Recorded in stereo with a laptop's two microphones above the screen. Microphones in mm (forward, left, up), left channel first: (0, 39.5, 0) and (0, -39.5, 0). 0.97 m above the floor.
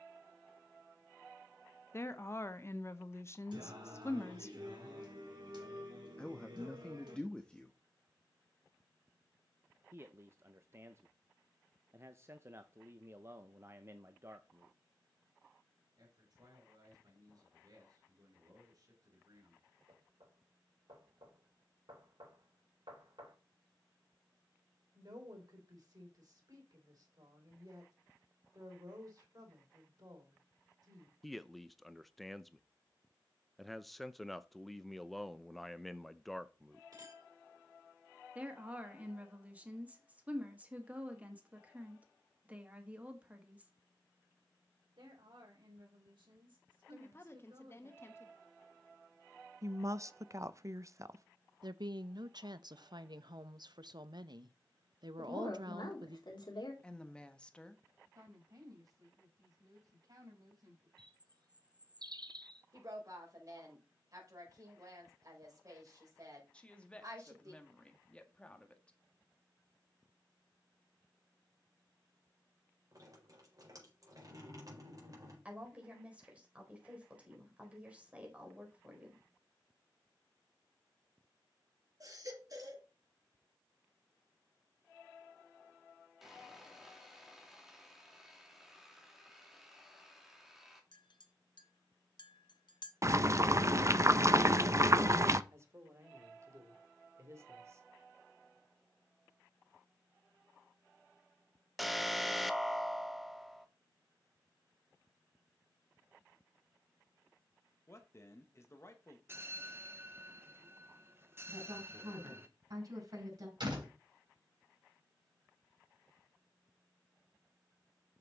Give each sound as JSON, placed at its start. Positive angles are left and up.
{"t": 1.9, "sound": "a woman speaking", "side_deg": 35, "distance_m": 0.7}
{"t": 3.5, "sound": "singing", "side_deg": -70, "distance_m": 2.5}
{"t": 6.2, "sound": "a man speaking", "side_deg": 15, "distance_m": 0.9}
{"t": 9.9, "sound": "a man speaking", "side_deg": -30, "distance_m": 0.6}
{"t": 16.0, "sound": "a man speaking", "side_deg": -55, "distance_m": 3.5}
{"t": 19.9, "sound": "knocking", "side_deg": -80, "distance_m": 3.0}
{"t": 24.9, "sound": "a woman speaking", "side_deg": -60, "distance_m": 3.0}
{"t": 31.2, "sound": "a man speaking", "side_deg": 5, "distance_m": 0.5}
{"t": 36.9, "sound": "a clink", "side_deg": -50, "distance_m": 2.5}
{"t": 38.4, "sound": "a woman speaking", "side_deg": -20, "distance_m": 1.3}
{"t": 45.0, "sound": "a woman speaking", "side_deg": -85, "distance_m": 3.0}
{"t": 46.9, "sound": "a woman speaking", "side_deg": 30, "distance_m": 0.9}
{"t": 49.6, "sound": "a woman speaking", "side_deg": -40, "distance_m": 0.5}
{"t": 51.6, "sound": "a woman speaking", "side_deg": -60, "distance_m": 0.7}
{"t": 55.2, "sound": "a woman speaking", "side_deg": 75, "distance_m": 2.5}
{"t": 56.8, "sound": "a woman speaking", "side_deg": 15, "distance_m": 1.3}
{"t": 58.1, "sound": "a woman speaking", "side_deg": -50, "distance_m": 4.5}
{"t": 61.0, "sound": "a bird", "side_deg": -65, "distance_m": 0.6}
{"t": 62.7, "sound": "a woman speaking", "side_deg": -45, "distance_m": 5.0}
{"t": 66.5, "sound": "a woman speaking", "side_deg": 15, "distance_m": 1.8}
{"t": 72.9, "sound": "dripping", "side_deg": -45, "distance_m": 4.5}
{"t": 75.5, "sound": "a woman speaking", "side_deg": -15, "distance_m": 4.0}
{"t": 82.0, "sound": "a baby crying", "side_deg": -45, "distance_m": 5.5}
{"t": 86.2, "sound": "sawing", "side_deg": -5, "distance_m": 2.5}
{"t": 90.9, "sound": "a clink", "side_deg": 70, "distance_m": 0.7}
{"t": 93.0, "sound": "boiling", "side_deg": -35, "distance_m": 0.5}
{"t": 95.5, "sound": "a man speaking", "side_deg": -35, "distance_m": 2.5}
{"t": 101.8, "sound": "an alarm", "side_deg": 0, "distance_m": 0.8}
{"t": 107.9, "sound": "a man speaking", "side_deg": 40, "distance_m": 1.4}
{"t": 109.3, "sound": "a bell", "side_deg": -30, "distance_m": 0.7}
{"t": 111.5, "sound": "a woman speaking", "side_deg": -55, "distance_m": 5.5}
{"t": 113.6, "sound": "a door slam", "side_deg": -65, "distance_m": 4.0}